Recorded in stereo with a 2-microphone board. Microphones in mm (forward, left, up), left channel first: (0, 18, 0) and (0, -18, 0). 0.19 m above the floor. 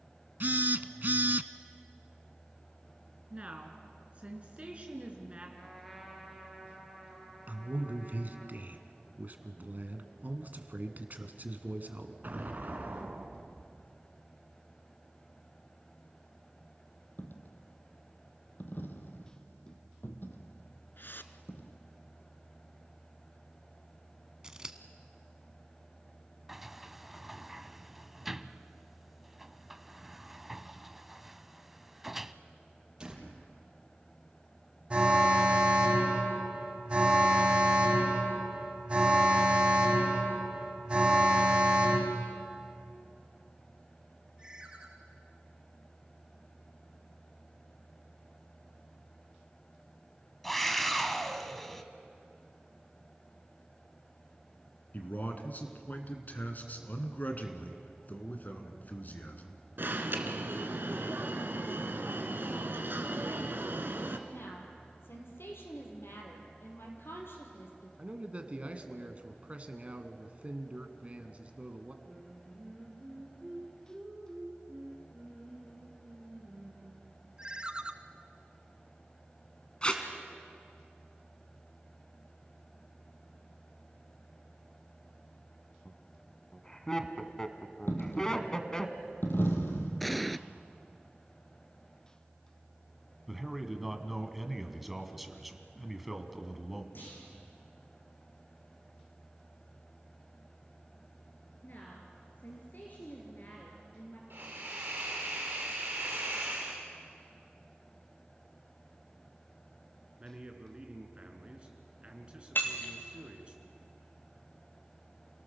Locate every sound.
0.4 s a phone buzzing: 55° right (ahead or behind), 0.6 m
3.3 s a woman speaking: 30° right (ahead or behind), 2.5 m
5.6 s a trumpet: 5° left (ahead or behind), 3 m
7.5 s a man speaking: 45° right (ahead or behind), 1.6 m
12.2 s an explosion: 50° right (ahead or behind), 2 m
17.2 s a dropped coin: 60° left (ahead or behind), 1.5 m
21.0 s a whoosh: 65° left (ahead or behind), 0.8 m
24.4 s scissors: 20° right (ahead or behind), 1.0 m
26.5 s a sliding door: 5° right (ahead or behind), 0.6 m
33.0 s a door slam: 20° right (ahead or behind), 4 m
34.9 s an alarm: 30° right (ahead or behind), 5.5 m
44.4 s a ringtone: 25° right (ahead or behind), 4 m
50.4 s a scream: 5° left (ahead or behind), 1.5 m
54.9 s a man speaking: 45° left (ahead or behind), 2 m
59.8 s an alarm: 60° right (ahead or behind), 1.7 m
64.3 s a woman speaking: 75° left (ahead or behind), 5 m
68.0 s a man speaking: 35° right (ahead or behind), 1.7 m
72.0 s singing: 10° right (ahead or behind), 9 m
77.4 s a ringtone: 25° right (ahead or behind), 1.2 m
79.8 s tape being pulled: 25° left (ahead or behind), 1.7 m
85.8 s laughter: 15° left (ahead or behind), 1.4 m
87.9 s a dropped coin: 70° left (ahead or behind), 3 m
90.0 s an explosion: centre (ahead or behind), 0.6 m
93.3 s a man speaking: 5° right (ahead or behind), 1.6 m
97.0 s a clunk: 60° left (ahead or behind), 9.5 m
101.6 s a woman speaking: 50° left (ahead or behind), 3 m
104.3 s a hiss: 55° right (ahead or behind), 7 m
110.2 s a man speaking: 25° right (ahead or behind), 3 m
112.5 s breaking glass: 55° left (ahead or behind), 3 m